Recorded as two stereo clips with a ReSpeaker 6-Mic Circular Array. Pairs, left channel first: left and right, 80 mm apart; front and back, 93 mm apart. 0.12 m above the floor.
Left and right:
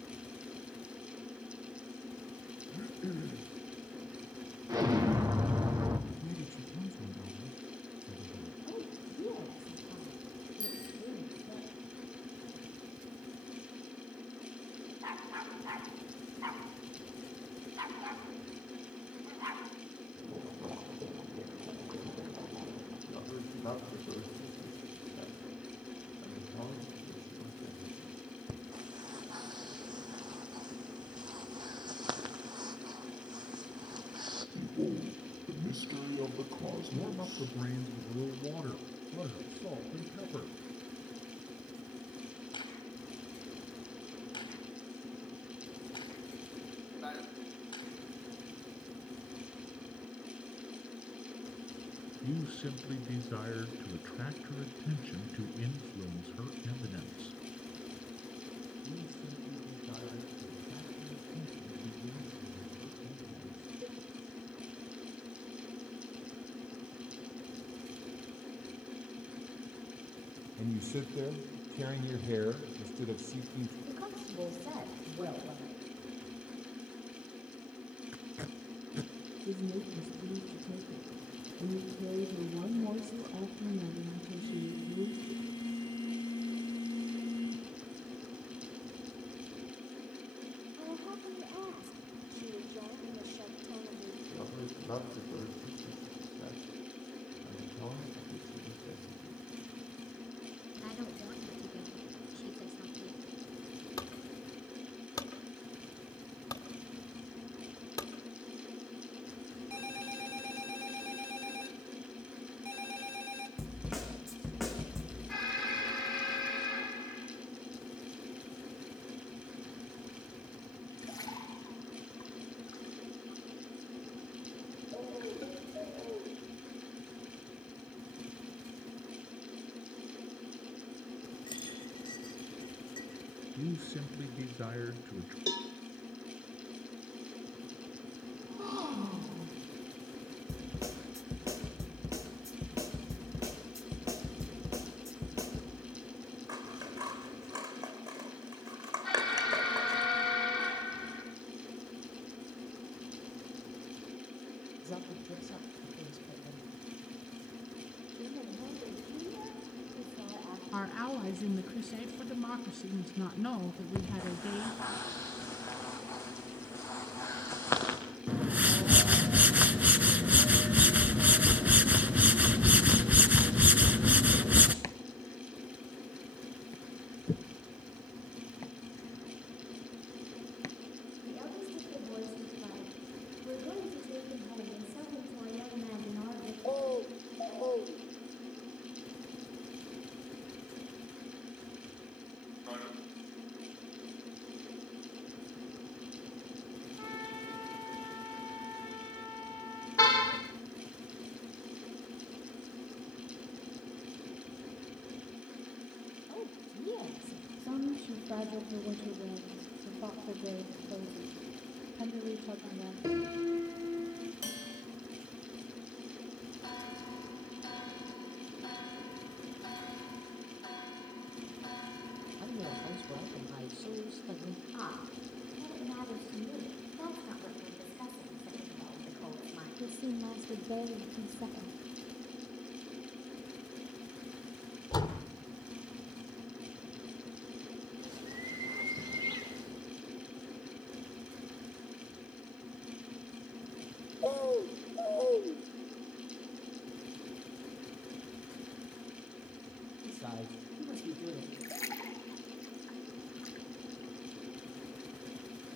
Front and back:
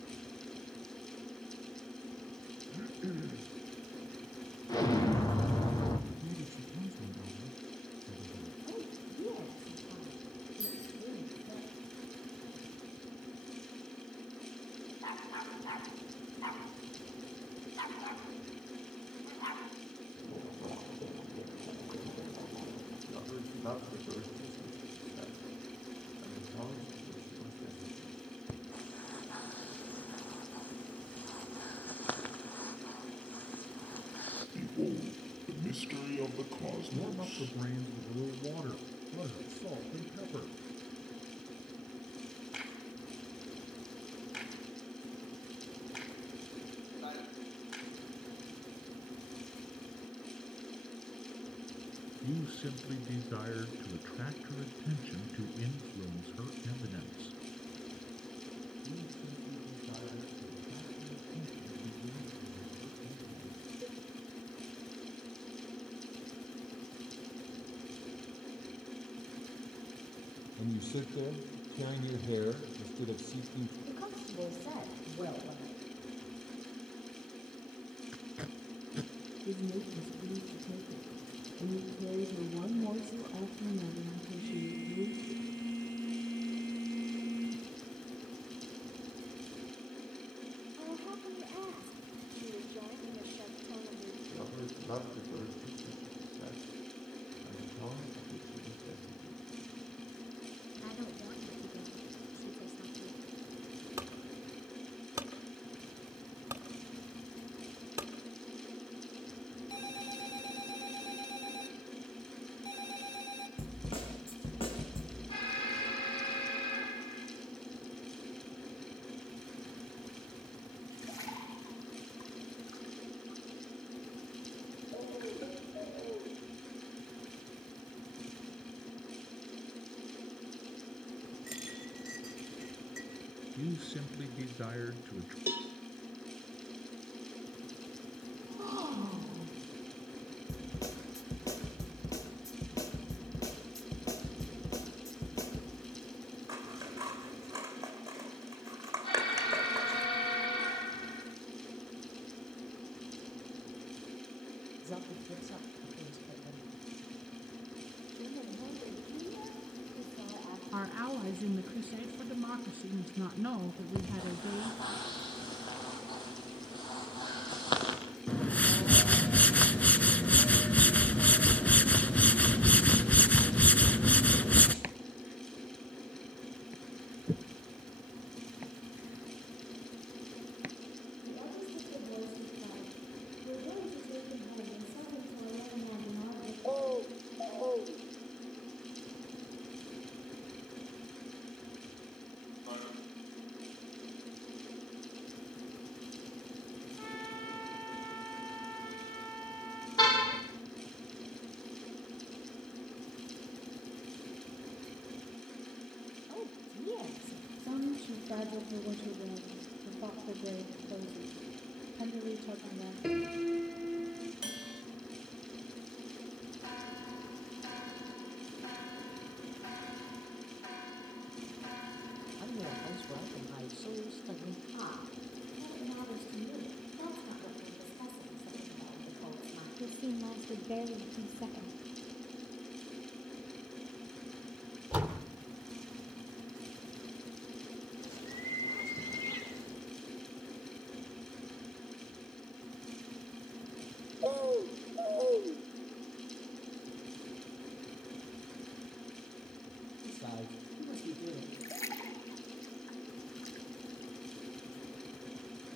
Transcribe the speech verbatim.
Warm up the brains with a little water, butter, salt, and pepper. You simply desired to attract her attention to influence her evidence. You simply desired to attract her attention to influence her evidence. When you sit there, tearing your hair, instead of seeking... The constable said, well done. His mate was pleased to take it, and he carried her one morsel after another until she refused it. Oh, how can you ask? She was young and was such tone of her. Lovers love the birds to see success, and the tone of the success. I don't want her to go. She says something. You simply desired to attract. Zappa picks up the things Our allies in the crusade for democracy must not know that we had a day. Fragile for winter winds, the thoughtful day closes, tenderly tugging them. I'm your housewife and my soul's friendly heart. What matters to me? That's not what we're discussing, said the bell with a cold smile. We'll soon master barely in two seconds.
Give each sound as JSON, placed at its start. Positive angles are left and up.
{"t": 2.7, "sound": "throat clearing", "azimuth_deg": 120, "distance_m": 1.0}
{"t": 4.7, "sound": "an explosion", "azimuth_deg": -50, "distance_m": 3.0}
{"t": 6.1, "sound": "a man speaking", "azimuth_deg": 135, "distance_m": 2.0}
{"t": 8.7, "sound": "a woman speaking", "azimuth_deg": 50, "distance_m": 4.0}
{"t": 10.6, "sound": "a bicycle bell", "azimuth_deg": -55, "distance_m": 3.5}
{"t": 15.0, "sound": "a dog barking", "azimuth_deg": -45, "distance_m": 7.5}
{"t": 20.2, "sound": "boiling", "azimuth_deg": -35, "distance_m": 6.0}
{"t": 23.1, "sound": "a man speaking", "azimuth_deg": 60, "distance_m": 6.5}
{"t": 28.5, "sound": "breathing", "azimuth_deg": -70, "distance_m": 1.2}
{"t": 34.5, "sound": "a man speaking", "azimuth_deg": -90, "distance_m": 2.5}
{"t": 36.9, "sound": "a man speaking", "azimuth_deg": 35, "distance_m": 2.0}
{"t": 42.5, "sound": "a crack", "azimuth_deg": 90, "distance_m": 6.0}
{"t": 47.0, "sound": "a man speaking", "azimuth_deg": 0, "distance_m": 5.5}
{"t": 52.2, "sound": "a man speaking", "azimuth_deg": 45, "distance_m": 1.5}
{"t": 58.8, "sound": "a man speaking", "azimuth_deg": 30, "distance_m": 7.5}
{"t": 63.8, "sound": "a cowbell", "azimuth_deg": -90, "distance_m": 4.5}
{"t": 70.6, "sound": "a man speaking", "azimuth_deg": -35, "distance_m": 2.5}
{"t": 73.9, "sound": "a woman speaking", "azimuth_deg": -50, "distance_m": 6.5}
{"t": 78.1, "sound": "tape being pulled", "azimuth_deg": -110, "distance_m": 1.0}
{"t": 79.5, "sound": "a woman speaking", "azimuth_deg": -85, "distance_m": 4.5}
{"t": 84.4, "sound": "a phone buzzing", "azimuth_deg": 65, "distance_m": 5.0}
{"t": 90.8, "sound": "a woman speaking", "azimuth_deg": -115, "distance_m": 3.0}
{"t": 94.3, "sound": "a man speaking", "azimuth_deg": 50, "distance_m": 6.0}
{"t": 100.8, "sound": "a woman speaking", "azimuth_deg": 15, "distance_m": 1.3}
{"t": 104.0, "sound": "a clunk", "azimuth_deg": 120, "distance_m": 1.8}
{"t": 109.7, "sound": "a ringtone", "azimuth_deg": -35, "distance_m": 2.5}
{"t": 113.6, "sound": "a snare drum", "azimuth_deg": 0, "distance_m": 5.5}
{"t": 115.3, "sound": "an alarm", "azimuth_deg": 0, "distance_m": 8.0}
{"t": 120.9, "sound": "a splash", "azimuth_deg": 50, "distance_m": 6.5}
{"t": 124.9, "sound": "a bird", "azimuth_deg": -5, "distance_m": 6.5}
{"t": 131.5, "sound": "a clink", "azimuth_deg": 95, "distance_m": 4.0}
{"t": 133.6, "sound": "a man speaking", "azimuth_deg": -100, "distance_m": 1.8}
{"t": 135.5, "sound": "a cowbell", "azimuth_deg": -115, "distance_m": 1.7}
{"t": 138.4, "sound": "a gasp", "azimuth_deg": -125, "distance_m": 1.5}
{"t": 140.5, "sound": "a snare drum", "azimuth_deg": -45, "distance_m": 3.0}
{"t": 146.5, "sound": "scissors", "azimuth_deg": -125, "distance_m": 2.5}
{"t": 149.0, "sound": "an alarm", "azimuth_deg": 5, "distance_m": 7.5}
{"t": 154.8, "sound": "a man speaking", "azimuth_deg": 55, "distance_m": 5.0}
{"t": 158.1, "sound": "a woman speaking", "azimuth_deg": -50, "distance_m": 8.0}
{"t": 160.7, "sound": "a woman speaking", "azimuth_deg": 165, "distance_m": 1.1}
{"t": 163.9, "sound": "breathing", "azimuth_deg": 35, "distance_m": 5.0}
{"t": 168.3, "sound": "a whoosh", "azimuth_deg": -50, "distance_m": 0.8}
{"t": 174.8, "sound": "chopping", "azimuth_deg": 115, "distance_m": 0.6}
{"t": 181.2, "sound": "a woman speaking", "azimuth_deg": 0, "distance_m": 8.5}
{"t": 186.6, "sound": "a bird", "azimuth_deg": 85, "distance_m": 2.5}
{"t": 192.7, "sound": "a man speaking", "azimuth_deg": 0, "distance_m": 8.5}
{"t": 197.0, "sound": "a trumpet", "azimuth_deg": -65, "distance_m": 7.0}
{"t": 200.0, "sound": "a car horn", "azimuth_deg": 40, "distance_m": 9.0}
{"t": 206.3, "sound": "a woman speaking", "azimuth_deg": 70, "distance_m": 4.0}
{"t": 207.6, "sound": "a woman speaking", "azimuth_deg": -125, "distance_m": 2.0}
{"t": 213.0, "sound": "a piano", "azimuth_deg": -95, "distance_m": 1.6}
{"t": 214.4, "sound": "a bell", "azimuth_deg": -100, "distance_m": 2.0}
{"t": 216.6, "sound": "a bell", "azimuth_deg": 60, "distance_m": 7.5}
{"t": 222.4, "sound": "a woman speaking", "azimuth_deg": -85, "distance_m": 4.0}
{"t": 224.7, "sound": "a woman speaking", "azimuth_deg": 15, "distance_m": 9.0}
{"t": 229.8, "sound": "a woman speaking", "azimuth_deg": -100, "distance_m": 2.5}
{"t": 234.9, "sound": "a door slam", "azimuth_deg": 110, "distance_m": 2.5}
{"t": 238.0, "sound": "a bird", "azimuth_deg": -55, "distance_m": 6.5}
{"t": 244.2, "sound": "a bird", "azimuth_deg": 130, "distance_m": 0.8}
{"t": 250.1, "sound": "a man speaking", "azimuth_deg": -20, "distance_m": 5.0}
{"t": 251.5, "sound": "a splash", "azimuth_deg": 50, "distance_m": 0.6}